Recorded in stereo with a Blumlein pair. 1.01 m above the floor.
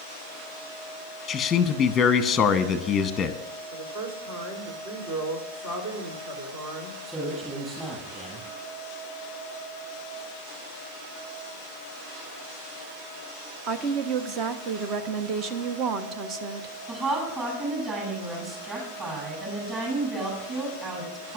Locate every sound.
1.3 s a man speaking: 20° left, 1.0 m
3.7 s a woman speaking: 50° right, 3.5 m
7.1 s a man speaking: 15° right, 7.5 m
13.7 s a woman speaking: 35° right, 1.0 m
16.9 s a woman speaking: 25° right, 8.5 m